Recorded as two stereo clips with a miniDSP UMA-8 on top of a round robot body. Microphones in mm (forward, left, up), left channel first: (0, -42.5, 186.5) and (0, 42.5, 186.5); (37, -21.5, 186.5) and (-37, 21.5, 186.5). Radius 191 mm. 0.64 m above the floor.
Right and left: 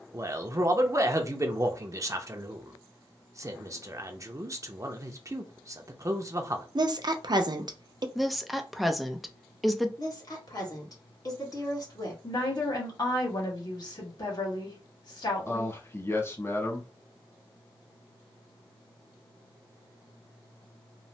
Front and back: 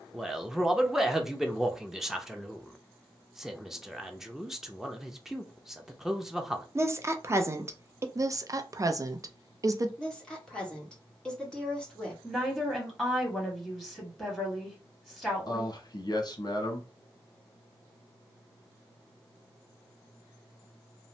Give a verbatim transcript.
"Well, Robert, where have you been walking this afternoon?" said Mister Andrews to one of his pupils at the close of a holiday. This at present it This at present is the This at present is the dearest wish. "Neither am I one of you," said Beverly stoutly. "Ah, yes, madam."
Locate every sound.
0.1 s a man speaking: 65° left, 0.7 m
6.8 s a woman speaking: 100° left, 0.7 m
8.2 s a woman speaking: straight behind, 0.6 m
10.0 s a woman speaking: 110° right, 1.6 m
12.2 s a woman speaking: 115° right, 1.8 m
15.5 s a man speaking: 40° right, 1.2 m